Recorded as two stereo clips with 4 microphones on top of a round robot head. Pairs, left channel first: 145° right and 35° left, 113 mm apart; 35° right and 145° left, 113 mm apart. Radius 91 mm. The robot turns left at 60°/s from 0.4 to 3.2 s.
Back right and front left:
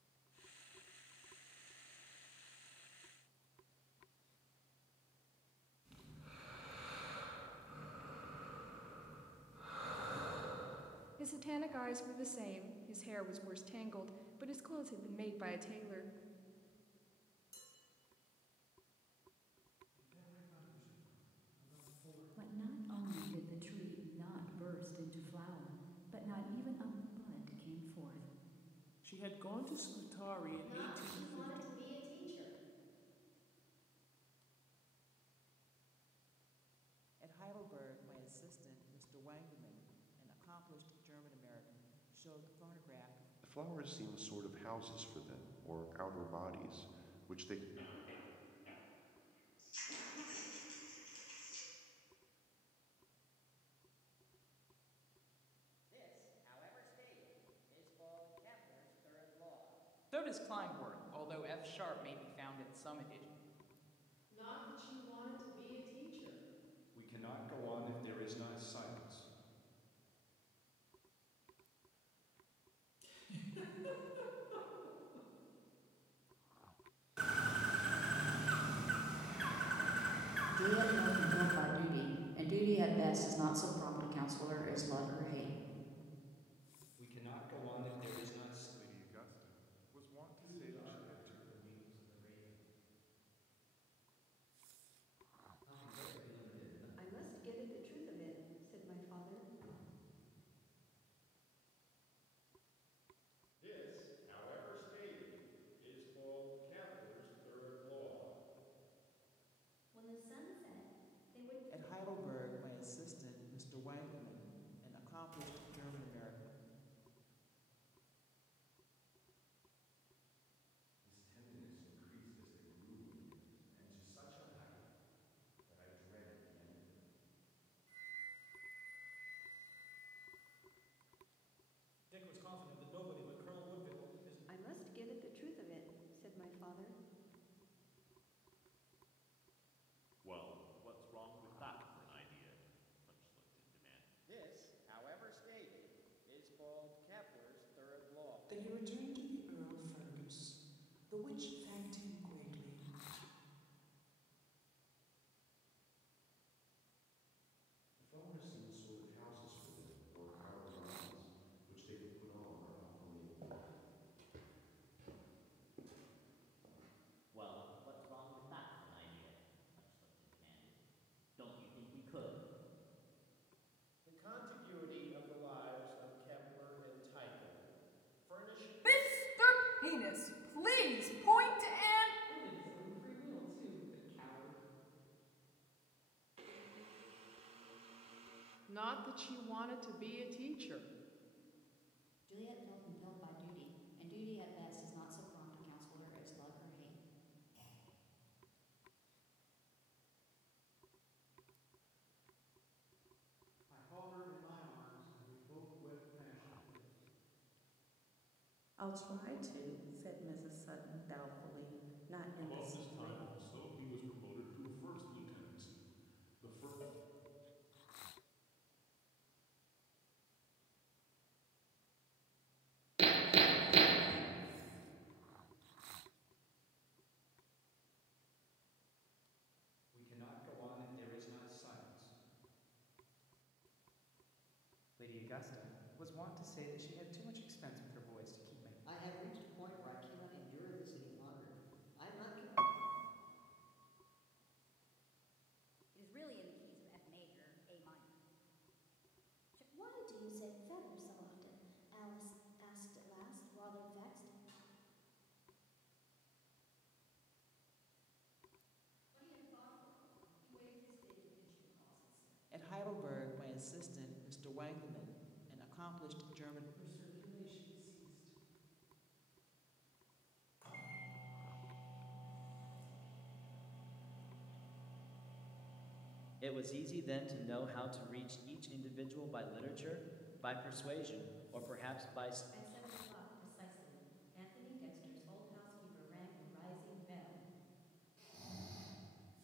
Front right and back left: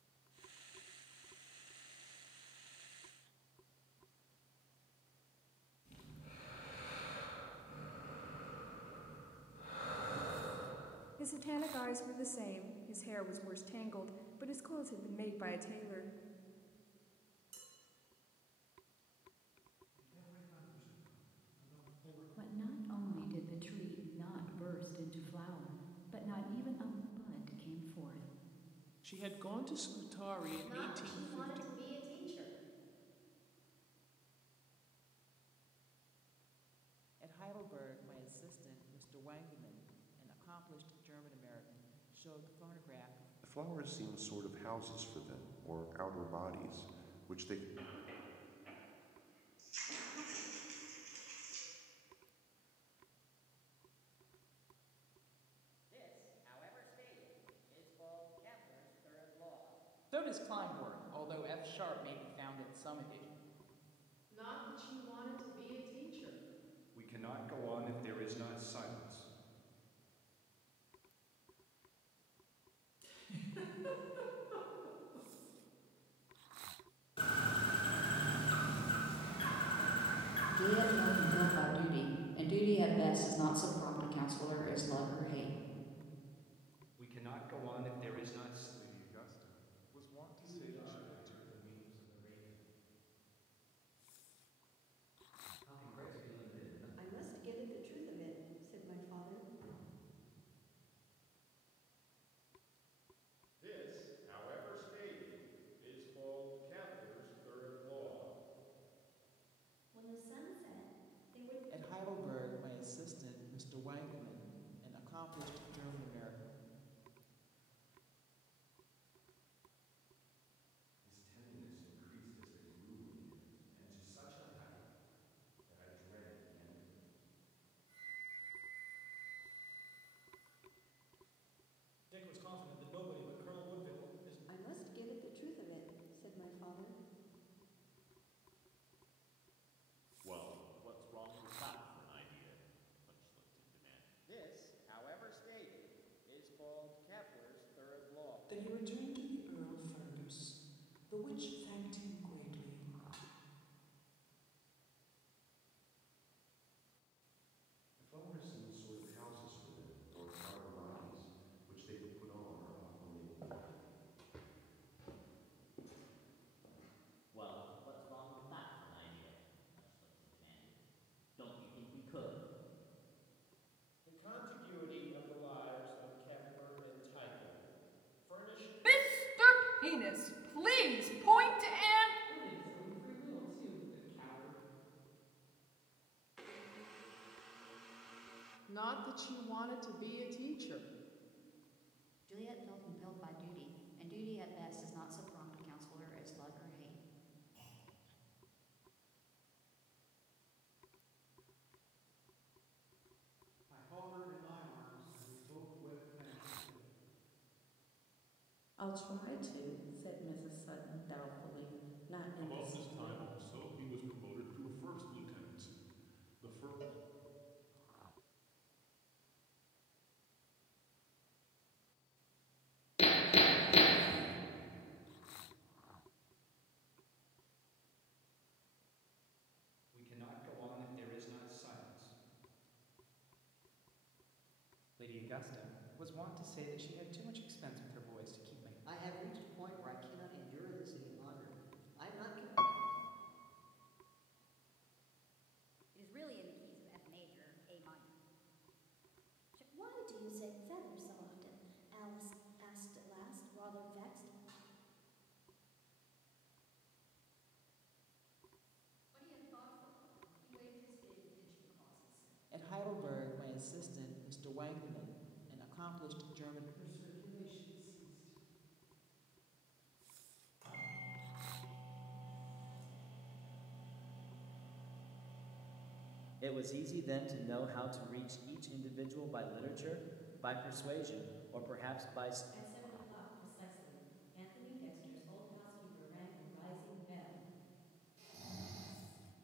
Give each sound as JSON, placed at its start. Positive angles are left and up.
{"t": 5.8, "sound": "breathing", "azimuth_deg": -50, "distance_m": 1.6}
{"t": 11.2, "sound": "a woman speaking", "azimuth_deg": -30, "distance_m": 0.6}
{"t": 17.5, "sound": "dishes clattering", "azimuth_deg": 150, "distance_m": 2.5}
{"t": 19.9, "sound": "a man speaking", "azimuth_deg": -90, "distance_m": 3.0}
{"t": 22.4, "sound": "a woman speaking", "azimuth_deg": 15, "distance_m": 1.2}
{"t": 29.0, "sound": "a woman speaking", "azimuth_deg": -125, "distance_m": 0.7}
{"t": 30.6, "sound": "a woman speaking", "azimuth_deg": -130, "distance_m": 2.5}
{"t": 37.2, "sound": "a woman speaking", "azimuth_deg": 85, "distance_m": 0.7}
{"t": 43.4, "sound": "a man speaking", "azimuth_deg": 105, "distance_m": 0.7}
{"t": 47.8, "sound": "a cough", "azimuth_deg": -135, "distance_m": 3.0}
{"t": 49.6, "sound": "scissors", "azimuth_deg": 165, "distance_m": 2.5}
{"t": 55.9, "sound": "a man speaking", "azimuth_deg": -95, "distance_m": 1.5}
{"t": 60.1, "sound": "a woman speaking", "azimuth_deg": 125, "distance_m": 1.0}
{"t": 64.3, "sound": "a woman speaking", "azimuth_deg": -135, "distance_m": 3.0}
{"t": 67.0, "sound": "a man speaking", "azimuth_deg": -160, "distance_m": 1.4}
{"t": 73.0, "sound": "a giggle", "azimuth_deg": -115, "distance_m": 2.0}
{"t": 77.2, "sound": "a bird", "azimuth_deg": -50, "distance_m": 1.4}
{"t": 80.6, "sound": "a woman speaking", "azimuth_deg": -15, "distance_m": 1.5}
{"t": 87.0, "sound": "a man speaking", "azimuth_deg": -140, "distance_m": 1.5}
{"t": 88.8, "sound": "a man speaking", "azimuth_deg": -25, "distance_m": 1.0}
{"t": 90.4, "sound": "a man speaking", "azimuth_deg": -55, "distance_m": 3.5}
{"t": 95.7, "sound": "a man speaking", "azimuth_deg": -105, "distance_m": 3.0}
{"t": 97.0, "sound": "a woman speaking", "azimuth_deg": 135, "distance_m": 1.8}
{"t": 99.6, "sound": "a cupboard door", "azimuth_deg": 120, "distance_m": 2.5}
{"t": 103.6, "sound": "a man speaking", "azimuth_deg": -155, "distance_m": 2.5}
{"t": 109.9, "sound": "a woman speaking", "azimuth_deg": 135, "distance_m": 2.5}
{"t": 111.7, "sound": "a woman speaking", "azimuth_deg": 165, "distance_m": 1.1}
{"t": 115.3, "sound": "an explosion", "azimuth_deg": 15, "distance_m": 0.8}
{"t": 121.0, "sound": "a man speaking", "azimuth_deg": 140, "distance_m": 2.5}
{"t": 127.9, "sound": "a flute", "azimuth_deg": -80, "distance_m": 2.0}
{"t": 132.1, "sound": "a man speaking", "azimuth_deg": 100, "distance_m": 1.9}
{"t": 134.5, "sound": "a woman speaking", "azimuth_deg": -70, "distance_m": 1.0}
{"t": 140.2, "sound": "a man speaking", "azimuth_deg": 140, "distance_m": 0.9}
{"t": 144.3, "sound": "a man speaking", "azimuth_deg": 0, "distance_m": 0.9}
{"t": 148.5, "sound": "a woman speaking", "azimuth_deg": -5, "distance_m": 1.5}
{"t": 153.1, "sound": "a snare drum", "azimuth_deg": 175, "distance_m": 1.9}
{"t": 158.0, "sound": "a man speaking", "azimuth_deg": -140, "distance_m": 3.0}
{"t": 163.4, "sound": "footsteps", "azimuth_deg": 75, "distance_m": 1.3}
{"t": 167.3, "sound": "a man speaking", "azimuth_deg": -20, "distance_m": 1.2}
{"t": 174.1, "sound": "a man speaking", "azimuth_deg": -15, "distance_m": 1.8}
{"t": 178.8, "sound": "a shout", "azimuth_deg": -145, "distance_m": 0.7}
{"t": 182.3, "sound": "a woman speaking", "azimuth_deg": -75, "distance_m": 1.8}
{"t": 186.4, "sound": "a blender", "azimuth_deg": 50, "distance_m": 0.8}
{"t": 188.7, "sound": "a woman speaking", "azimuth_deg": -35, "distance_m": 0.8}
{"t": 192.3, "sound": "a woman speaking", "azimuth_deg": -120, "distance_m": 1.3}
{"t": 197.6, "sound": "a clunk", "azimuth_deg": -115, "distance_m": 4.0}
{"t": 203.7, "sound": "a man speaking", "azimuth_deg": 155, "distance_m": 1.6}
{"t": 208.8, "sound": "a woman speaking", "azimuth_deg": -15, "distance_m": 1.1}
{"t": 212.4, "sound": "a man speaking", "azimuth_deg": 180, "distance_m": 1.7}
{"t": 216.8, "sound": "a cowbell", "azimuth_deg": 140, "distance_m": 0.6}
{"t": 223.0, "sound": "hammering", "azimuth_deg": 0, "distance_m": 0.6}
{"t": 229.9, "sound": "a man speaking", "azimuth_deg": 160, "distance_m": 1.9}
{"t": 235.0, "sound": "a man speaking", "azimuth_deg": 165, "distance_m": 1.2}
{"t": 238.8, "sound": "a man speaking", "azimuth_deg": 180, "distance_m": 1.5}
{"t": 242.6, "sound": "a piano", "azimuth_deg": -15, "distance_m": 0.5}
{"t": 245.9, "sound": "a woman speaking", "azimuth_deg": 180, "distance_m": 0.9}
{"t": 249.7, "sound": "a woman speaking", "azimuth_deg": 170, "distance_m": 1.3}
{"t": 254.5, "sound": "a snare drum", "azimuth_deg": -155, "distance_m": 3.0}
{"t": 259.1, "sound": "a woman speaking", "azimuth_deg": -125, "distance_m": 3.5}
{"t": 262.5, "sound": "a woman speaking", "azimuth_deg": 120, "distance_m": 1.0}
{"t": 266.7, "sound": "a woman speaking", "azimuth_deg": -55, "distance_m": 3.5}
{"t": 270.6, "sound": "a microwave", "azimuth_deg": 145, "distance_m": 1.8}
{"t": 276.4, "sound": "a man speaking", "azimuth_deg": 140, "distance_m": 0.9}
{"t": 282.5, "sound": "a woman speaking", "azimuth_deg": -60, "distance_m": 2.5}
{"t": 288.2, "sound": "snoring", "azimuth_deg": 135, "distance_m": 3.0}